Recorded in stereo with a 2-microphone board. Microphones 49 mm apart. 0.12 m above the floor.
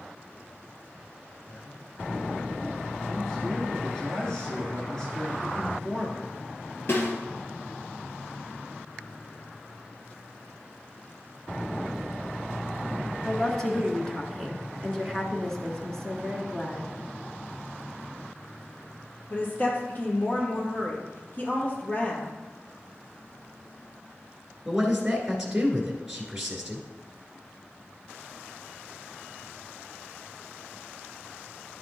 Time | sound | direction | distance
1.5 | a man speaking | 15° left (ahead or behind) | 1.5 m
6.9 | a snare drum | 55° left (ahead or behind) | 2.5 m
13.2 | a woman speaking | 10° left (ahead or behind) | 1.4 m
19.3 | a woman speaking | 35° left (ahead or behind) | 3 m
24.6 | a man speaking | 10° right (ahead or behind) | 2 m